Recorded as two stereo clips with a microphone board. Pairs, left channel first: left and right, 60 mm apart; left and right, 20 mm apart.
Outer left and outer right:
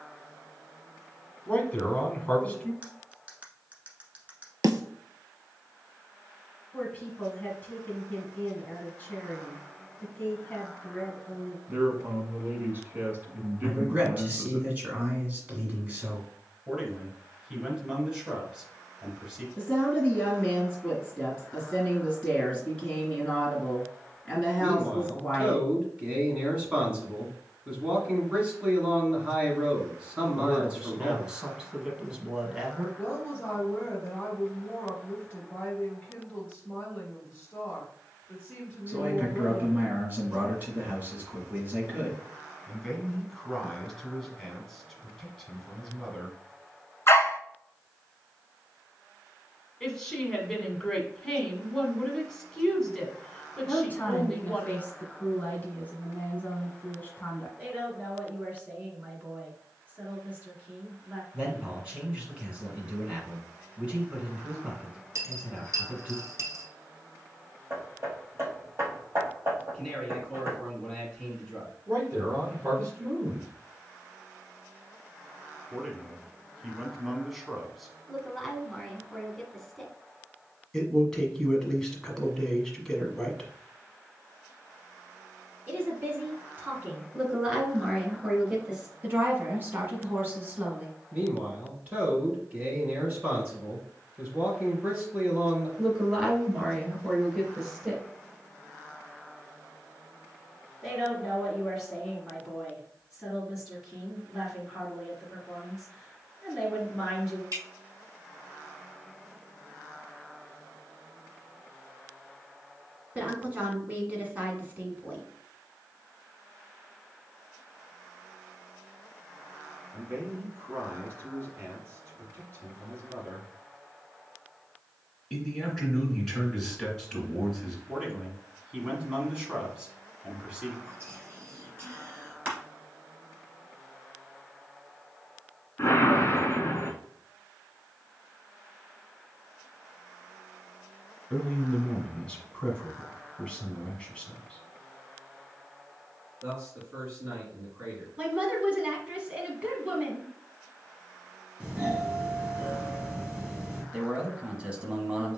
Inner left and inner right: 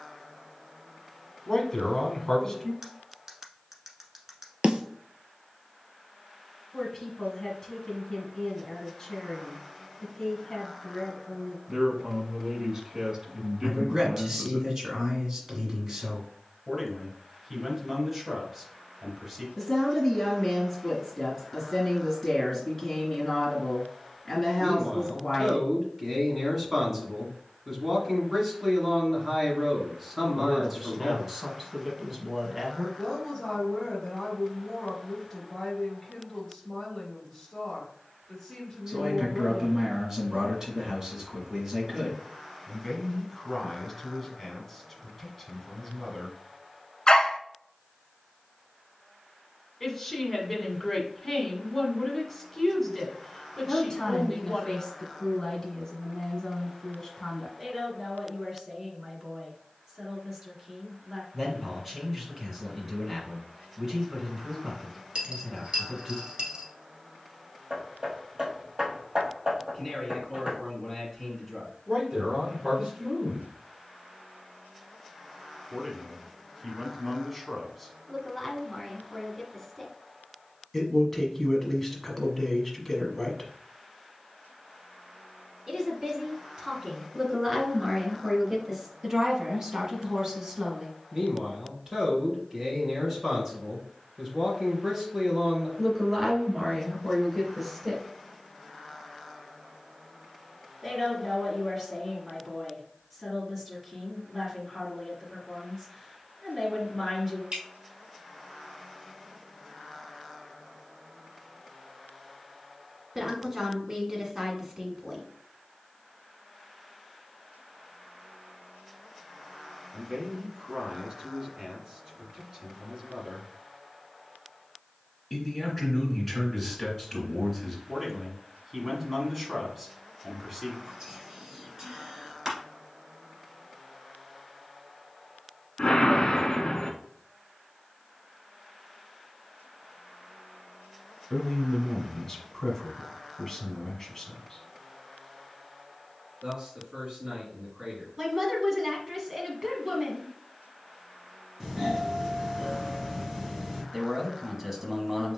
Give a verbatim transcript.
Right there on Harvest. Poor people had taken him in out of charity, but they had bread only. Thereupon the ladies cast indignant I regret to see that your eye is bleeding so. Accordingly, he went among the shrubs and perceived. The sound of the young man's footsteps ascending the stairs became inaudible, and the house Meanwhile, was quiet. Toad, gay and irresponsible, was walking briskly along the high road, some miles from home. Sucked the victim's blood at her. Well was I aware that I was more uplifted by the enkindled smiling of the star, that seemed to me. So I picked her up in my arms and brought her to the house as quickly as I could. And then he cries to his aunts to protect him from his mother. If she had been in great pain, one would have excused it. But no she time only to face the cruel ideas of a man's own foolish conduct. They don't know what you are saying, my boy. Settled Mister King. Left. Then Paul changed the castle into an apple, which he put into his bucket and set out with it to. Canary had chloroform when I obtained the drug. Right there on Harvest Moon. Accordingly, he went among the shrubs. Look alive, Marion, or you'll get the stick. It will take you at least a couple of days to get it right. It is a busy talking. Look alive, Marion, or you'll get this. The driver started the horses slowly. Meanwhile, Toad, gay and irresponsible, was walking briskly along the... Look alive, Marion, or you'll get the stick. They don't know what you are saying, my boy, settled Mister King, laughing heartily at the performance. And they wouldn't mind you. But Uncle John waved it aside disdainfully. And then he cries to his aunts to protect him from his mother. In the afternoon he turned his steps towards his... Accordingly, he went among the shrubs and perceived... Early in the morning is preferable for summer exercise. Thus the first night in the crater. My mother was an actress and a good woman. There were other contests among monarchs.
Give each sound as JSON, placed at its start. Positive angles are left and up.
{"t": 1.5, "sound": "a man speaking", "side_deg": 25, "distance_m": 1.1}
{"t": 2.8, "sound": "cutlery clinking", "side_deg": -25, "distance_m": 1.1}
{"t": 4.6, "sound": "a snare drum", "side_deg": -80, "distance_m": 0.7}
{"t": 6.7, "sound": "a woman speaking", "side_deg": 25, "distance_m": 1.7}
{"t": 11.7, "sound": "a man speaking", "side_deg": -35, "distance_m": 1.4}
{"t": 13.6, "sound": "a man speaking", "side_deg": -25, "distance_m": 1.7}
{"t": 16.7, "sound": "a man speaking", "side_deg": -15, "distance_m": 2.0}
{"t": 19.6, "sound": "a woman speaking", "side_deg": 15, "distance_m": 2.0}
{"t": 24.6, "sound": "a man speaking", "side_deg": -15, "distance_m": 1.5}
{"t": 30.4, "sound": "a man speaking", "side_deg": -15, "distance_m": 1.2}
{"t": 33.0, "sound": "a woman speaking", "side_deg": 20, "distance_m": 1.9}
{"t": 38.9, "sound": "a man speaking", "side_deg": -30, "distance_m": 1.9}
{"t": 42.7, "sound": "a man speaking", "side_deg": 5, "distance_m": 1.7}
{"t": 47.1, "sound": "a dog barking", "side_deg": 50, "distance_m": 0.7}
{"t": 49.8, "sound": "a woman speaking", "side_deg": 10, "distance_m": 1.2}
{"t": 53.7, "sound": "a woman speaking", "side_deg": 30, "distance_m": 1.7}
{"t": 57.6, "sound": "a woman speaking", "side_deg": -30, "distance_m": 2.0}
{"t": 61.3, "sound": "a man speaking", "side_deg": -20, "distance_m": 1.9}
{"t": 65.2, "sound": "a dropped coin", "side_deg": -55, "distance_m": 1.5}
{"t": 67.7, "sound": "hammering", "side_deg": -45, "distance_m": 2.0}
{"t": 69.7, "sound": "a man speaking", "side_deg": 10, "distance_m": 1.8}
{"t": 71.9, "sound": "a man speaking", "side_deg": -50, "distance_m": 2.5}
{"t": 75.7, "sound": "a man speaking", "side_deg": 0, "distance_m": 1.1}
{"t": 78.1, "sound": "a woman speaking", "side_deg": 5, "distance_m": 1.2}
{"t": 80.7, "sound": "a man speaking", "side_deg": 10, "distance_m": 1.1}
{"t": 85.7, "sound": "a woman speaking", "side_deg": -30, "distance_m": 1.4}
{"t": 87.1, "sound": "a woman speaking", "side_deg": -15, "distance_m": 2.0}
{"t": 89.0, "sound": "a woman speaking", "side_deg": -30, "distance_m": 1.3}
{"t": 91.1, "sound": "a man speaking", "side_deg": -20, "distance_m": 1.7}
{"t": 95.8, "sound": "a woman speaking", "side_deg": -15, "distance_m": 1.9}
{"t": 100.8, "sound": "a woman speaking", "side_deg": 0, "distance_m": 2.0}
{"t": 107.5, "sound": "dripping", "side_deg": -60, "distance_m": 1.4}
{"t": 113.2, "sound": "a woman speaking", "side_deg": -25, "distance_m": 1.6}
{"t": 119.9, "sound": "a man speaking", "side_deg": -40, "distance_m": 2.5}
{"t": 125.3, "sound": "a man speaking", "side_deg": 5, "distance_m": 2.0}
{"t": 127.9, "sound": "a man speaking", "side_deg": -15, "distance_m": 1.6}
{"t": 130.8, "sound": "whispering", "side_deg": -40, "distance_m": 2.0}
{"t": 132.4, "sound": "crushing", "side_deg": -25, "distance_m": 2.5}
{"t": 135.8, "sound": "a whoosh", "side_deg": 50, "distance_m": 0.7}
{"t": 141.3, "sound": "a man speaking", "side_deg": 20, "distance_m": 1.5}
{"t": 146.4, "sound": "a man speaking", "side_deg": -35, "distance_m": 2.5}
{"t": 148.2, "sound": "a woman speaking", "side_deg": -20, "distance_m": 1.2}
{"t": 151.6, "sound": "a doorbell", "side_deg": -15, "distance_m": 1.5}
{"t": 153.9, "sound": "a man speaking", "side_deg": -20, "distance_m": 1.0}